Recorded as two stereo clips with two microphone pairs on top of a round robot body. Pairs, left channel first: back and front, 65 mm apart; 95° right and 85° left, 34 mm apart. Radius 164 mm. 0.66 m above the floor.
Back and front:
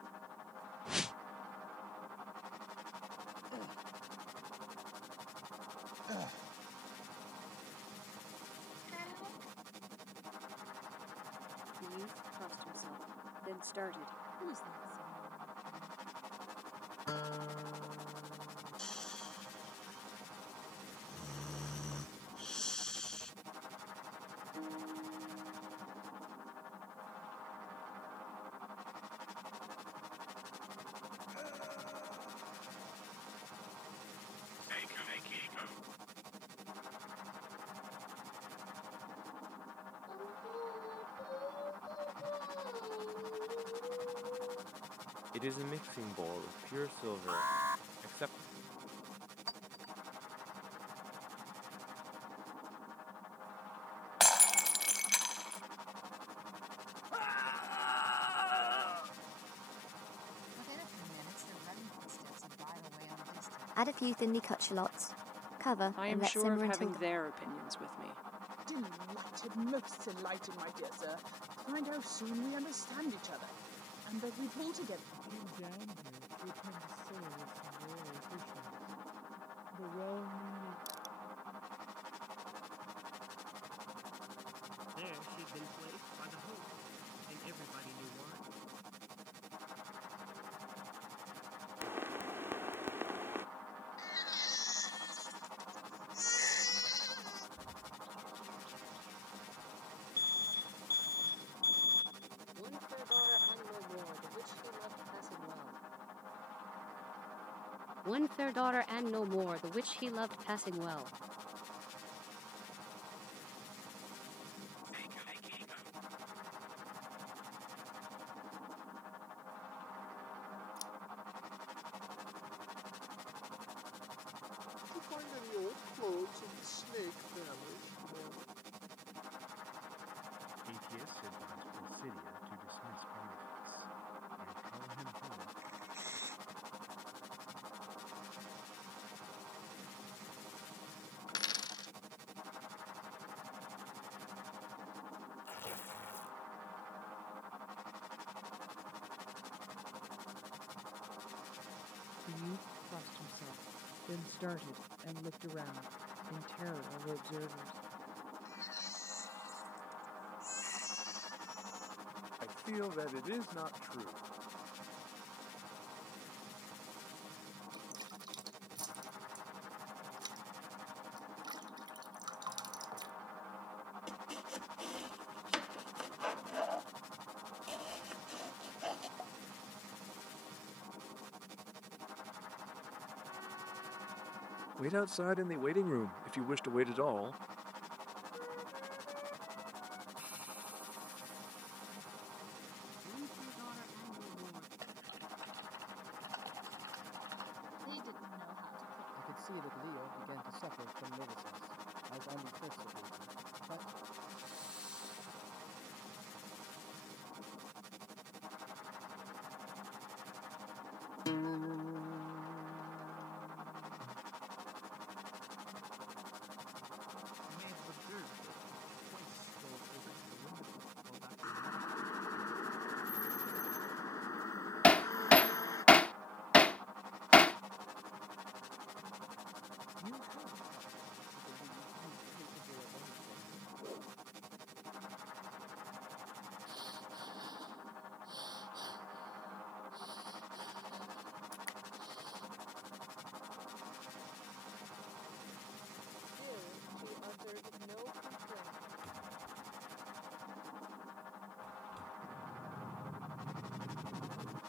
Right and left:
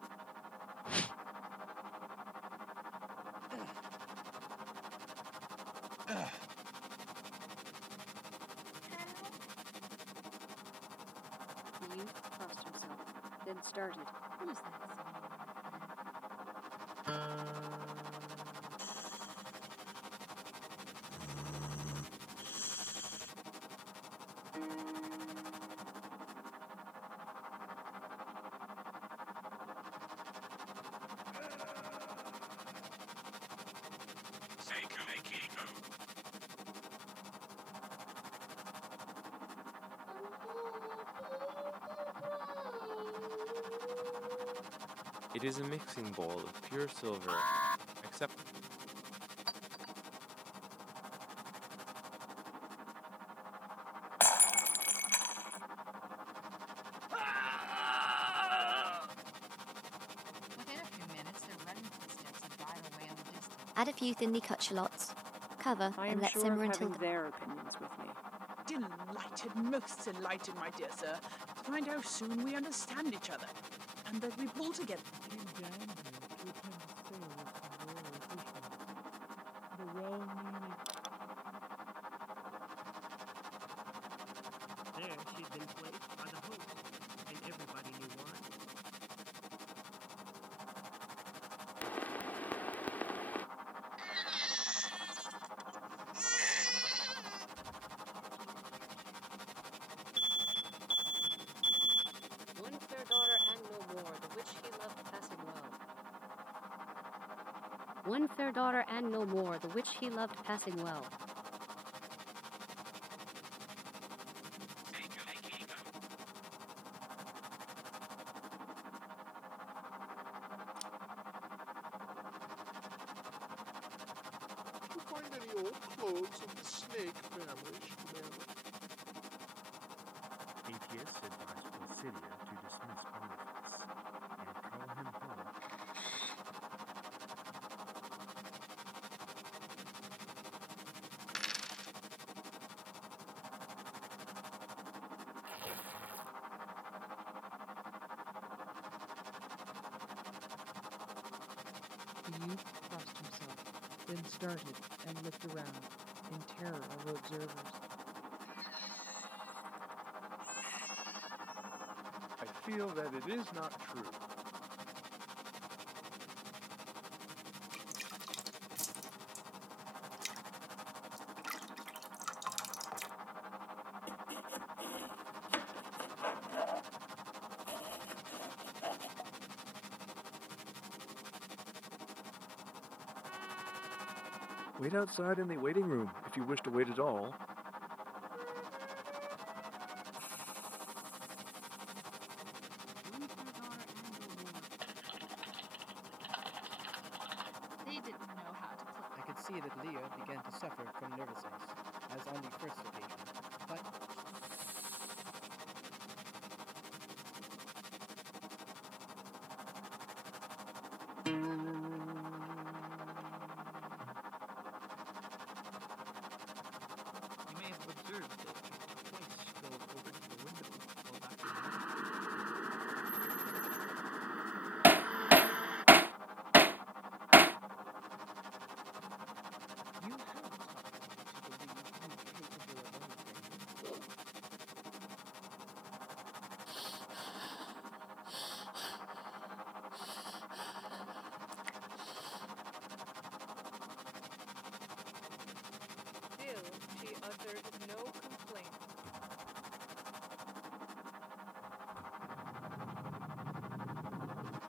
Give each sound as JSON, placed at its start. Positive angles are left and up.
{"t": 0.8, "sound": "a whoosh", "azimuth_deg": -80}
{"t": 3.5, "sound": "a gasp", "azimuth_deg": -175}
{"t": 6.1, "sound": "a gasp", "azimuth_deg": 20}
{"t": 8.8, "sound": "a child speaking", "azimuth_deg": -115}
{"t": 11.8, "sound": "a woman speaking", "azimuth_deg": -60}
{"t": 14.4, "sound": "a woman speaking", "azimuth_deg": 145}
{"t": 17.1, "sound": "a guitar", "azimuth_deg": 135}
{"t": 18.8, "sound": "snoring", "azimuth_deg": -100}
{"t": 24.5, "sound": "a piano", "azimuth_deg": 5}
{"t": 31.3, "sound": "a shout", "azimuth_deg": -145}
{"t": 34.6, "sound": "whispering", "azimuth_deg": 155}
{"t": 40.1, "sound": "singing", "azimuth_deg": 165}
{"t": 45.3, "sound": "a man speaking", "azimuth_deg": 30}
{"t": 47.3, "sound": "an alarm", "azimuth_deg": -50}
{"t": 49.5, "sound": "a clink", "azimuth_deg": 45}
{"t": 54.2, "sound": "breaking glass", "azimuth_deg": -90}
{"t": 57.1, "sound": "a scream", "azimuth_deg": 140}
{"t": 60.6, "sound": "a woman speaking", "azimuth_deg": -40}
{"t": 63.8, "sound": "a woman speaking", "azimuth_deg": 160}
{"t": 66.0, "sound": "a woman speaking", "azimuth_deg": -95}
{"t": 68.7, "sound": "a woman speaking", "azimuth_deg": -10}
{"t": 75.1, "sound": "a woman speaking", "azimuth_deg": -135}
{"t": 80.9, "sound": "crushing", "azimuth_deg": 25}
{"t": 85.0, "sound": "a man speaking", "azimuth_deg": -60}
{"t": 91.8, "sound": "a pop", "azimuth_deg": -55}
{"t": 94.0, "sound": "a baby crying", "azimuth_deg": 145}
{"t": 97.6, "sound": "a bird", "azimuth_deg": -85}
{"t": 100.2, "sound": "an alarm", "azimuth_deg": 140}
{"t": 102.6, "sound": "a woman speaking", "azimuth_deg": 15}
{"t": 108.0, "sound": "a woman speaking", "azimuth_deg": -70}
{"t": 114.8, "sound": "whispering", "azimuth_deg": 130}
{"t": 120.8, "sound": "scissors", "azimuth_deg": -170}
{"t": 124.8, "sound": "a man speaking", "azimuth_deg": 160}
{"t": 130.7, "sound": "a man speaking", "azimuth_deg": 65}
{"t": 135.6, "sound": "a camera shutter", "azimuth_deg": -50}
{"t": 141.3, "sound": "a dropped coin", "azimuth_deg": -175}
{"t": 145.4, "sound": "tearing paper", "azimuth_deg": 120}
{"t": 152.3, "sound": "a woman speaking", "azimuth_deg": -140}
{"t": 158.4, "sound": "a baby crying", "azimuth_deg": -135}
{"t": 162.4, "sound": "a man speaking", "azimuth_deg": 135}
{"t": 167.7, "sound": "dripping", "azimuth_deg": -5}
{"t": 174.1, "sound": "chopping", "azimuth_deg": -80}
{"t": 179.2, "sound": "a pop", "azimuth_deg": -85}
{"t": 183.2, "sound": "a trumpet", "azimuth_deg": 35}
{"t": 184.8, "sound": "a man speaking", "azimuth_deg": -80}
{"t": 188.3, "sound": "a flute", "azimuth_deg": 135}
{"t": 190.2, "sound": "a hiss", "azimuth_deg": -70}
{"t": 193.0, "sound": "a woman speaking", "azimuth_deg": -100}
{"t": 194.8, "sound": "typing on a keyboard", "azimuth_deg": 40}
{"t": 197.8, "sound": "a woman speaking", "azimuth_deg": -10}
{"t": 199.2, "sound": "a man speaking", "azimuth_deg": -10}
{"t": 204.3, "sound": "a hiss", "azimuth_deg": 75}
{"t": 211.2, "sound": "a guitar", "azimuth_deg": 150}
{"t": 217.5, "sound": "a man speaking", "azimuth_deg": 45}
{"t": 221.4, "sound": "a siren", "azimuth_deg": 135}
{"t": 224.8, "sound": "hammering", "azimuth_deg": 105}
{"t": 230.0, "sound": "a woman speaking", "azimuth_deg": 140}
{"t": 233.8, "sound": "a whoosh", "azimuth_deg": -40}
{"t": 236.7, "sound": "breathing", "azimuth_deg": -5}
{"t": 241.5, "sound": "dripping", "azimuth_deg": -165}
{"t": 246.4, "sound": "a woman speaking", "azimuth_deg": -5}
{"t": 249.0, "sound": "a cupboard door", "azimuth_deg": -90}
{"t": 252.2, "sound": "breathing", "azimuth_deg": -50}